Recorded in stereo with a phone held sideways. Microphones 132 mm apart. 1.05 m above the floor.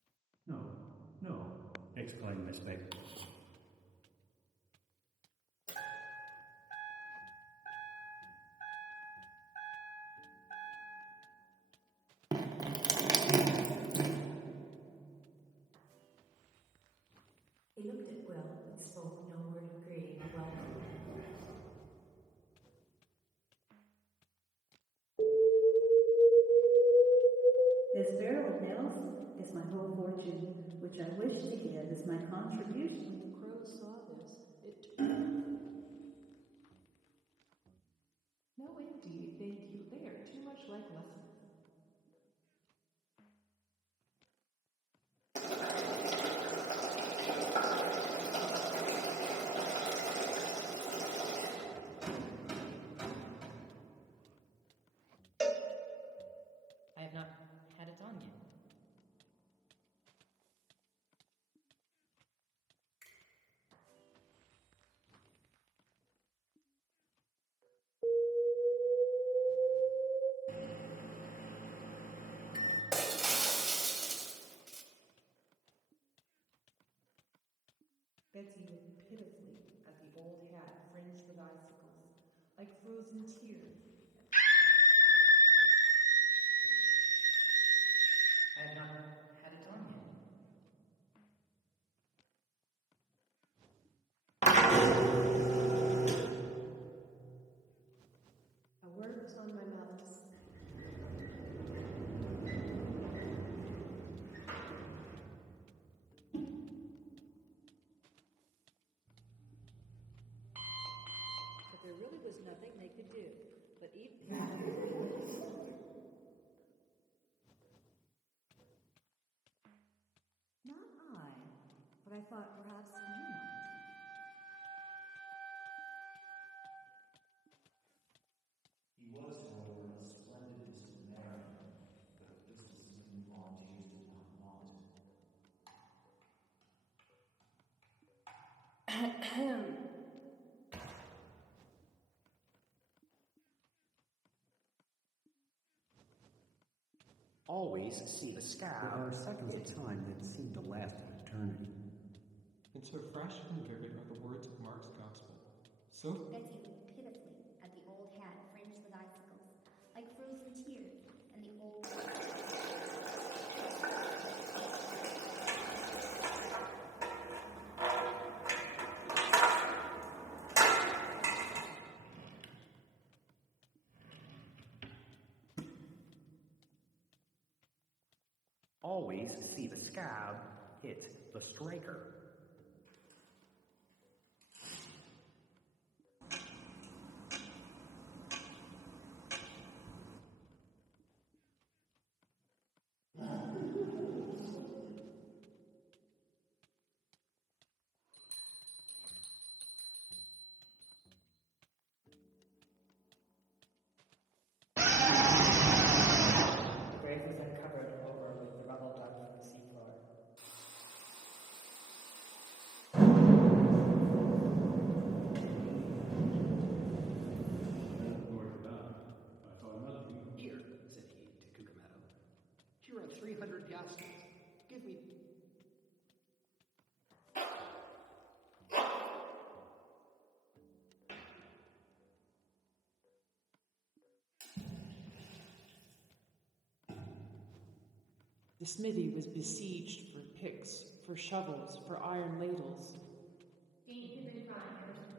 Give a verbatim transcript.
No, no, exclaimed Miss Piggy. He looked at Will and spoke no word of greeting or welcome. This barrel of nails is my whole fortune, which I wish to give as my contribution. When the crow saw this, it turned. No, indeed, thank you. They are too much like lessons. I have not had it on yet. Betsy looked pitifully at the old hat fringed with icicles, like frozen tears. I have not had it on yet. A word was on my mouth. But there really was nothing they could do but eat. But I thought perhaps you might. He was, however, a splendid disciplinarian, but this was something volunteers did not want. Always see the scab. There are seconds of time that seem to last an eternity. And so fresh and vivid are the words of Mark's gospel. So Betsy looked pitifully at the old hat fringed with icicles, like frozen tears, and the old. Always see the scab hit the striker. three hundred piastres. Give me. The smithy was besieged for picks, for shovels, for iron ladles.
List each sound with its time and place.
0.5 s a man speaking: 25° right (ahead or behind), 1.8 m; by 2.8 s 60° right (ahead or behind), 0.7 m
2.9 s ticking: 40° right (ahead or behind), 0.5 m
5.7 s a chime: 65° left (ahead or behind), 1.2 m
12.3 s dripping: 30° right (ahead or behind), 0.7 m
17.8 s a woman speaking: 15° left (ahead or behind), 3.5 m
20.2 s a bird: 35° left (ahead or behind), 3.5 m
25.2 s an alarm: 30° left (ahead or behind), 1.9 m
27.9 s a woman speaking: 15° right (ahead or behind), 2.5 m
33.0 s a woman speaking: 30° right (ahead or behind), 0.8 m
35.0 s hammering: 65° left (ahead or behind), 0.9 m
38.6 s a woman speaking: 30° left (ahead or behind), 0.8 m
45.4 s boiling: 60° left (ahead or behind), 2 m
51.6 s a rattle: 5° right (ahead or behind), 2.5 m
55.4 s a cowbell: 5° left (ahead or behind), 0.8 m
57.0 s a man speaking: 50° right (ahead or behind), 0.7 m
63.0 s a finger snap: centre (ahead or behind), 3 m
68.0 s an alarm: 20° left (ahead or behind), 0.6 m
70.5 s a microwave: 80° left, 0.8 m
72.9 s breaking glass: 5° left (ahead or behind), 1.0 m
78.3 s a woman speaking: 25° right (ahead or behind), 1.1 m
84.3 s a scream: 70° left (ahead or behind), 0.9 m
88.5 s a man speaking: 75° left (ahead or behind), 1.8 m
94.4 s a drill: 55° left (ahead or behind), 1.1 m
98.8 s a woman speaking: 65° left (ahead or behind), 1.4 m
100.3 s a sliding door: 20° left (ahead or behind), 2.5 m
106.3 s a whoosh: 50° left (ahead or behind), 1.6 m
109.1 s an alarm clock: 10° right (ahead or behind), 1.5 m
111.7 s a woman speaking: 60° right (ahead or behind), 0.6 m
114.2 s laughter: 70° left (ahead or behind), 1.0 m
120.6 s a woman speaking: 20° left (ahead or behind), 0.6 m
122.9 s a flute: 5° right (ahead or behind), 1.7 m
129.0 s a man speaking: 85° left, 3 m
135.7 s typing on a keyboard: 45° left (ahead or behind), 1.4 m
138.9 s throat clearing: centre (ahead or behind), 0.6 m
140.7 s a gunshot: 10° right (ahead or behind), 1.7 m
147.5 s a man speaking: 30° right (ahead or behind), 0.6 m
148.8 s a man speaking: 20° right (ahead or behind), 0.7 m
152.7 s a man speaking: 50° right (ahead or behind), 0.8 m
156.3 s a woman speaking: 5° left (ahead or behind), 1.0 m
161.8 s boiling: 20° left (ahead or behind), 2.5 m
165.5 s scissors: 20° right (ahead or behind), 0.9 m
171.9 s a drawer: 70° right (ahead or behind), 0.6 m
175.6 s a thud: 25° left (ahead or behind), 0.6 m
178.8 s a man speaking: 10° right (ahead or behind), 0.6 m
182.8 s tearing paper: 85° left, 2 m
186.2 s ticking: 20° right (ahead or behind), 0.5 m
193.1 s laughter: 65° left (ahead or behind), 1.4 m
198.1 s a bell: 50° left (ahead or behind), 2 m
204.8 s a scream: 15° right (ahead or behind), 0.7 m
206.9 s a man speaking: 55° left (ahead or behind), 1.5 m
210.4 s frying: 40° left (ahead or behind), 2 m
212.9 s a door slam: centre (ahead or behind), 3 m
218.3 s a man speaking: 10° right (ahead or behind), 1.9 m
220.4 s a man speaking: 10° right (ahead or behind), 1.1 m
224.0 s a finger snap: 40° left (ahead or behind), 1.8 m
227.3 s a zipper: 75° left (ahead or behind), 1.0 m
231.1 s a cupboard door: 60° left (ahead or behind), 1.8 m
234.4 s a splash: 75° left (ahead or behind), 2.5 m
238.6 s a woman speaking: 50° right (ahead or behind), 0.5 m
243.9 s a woman speaking: 80° left, 2.5 m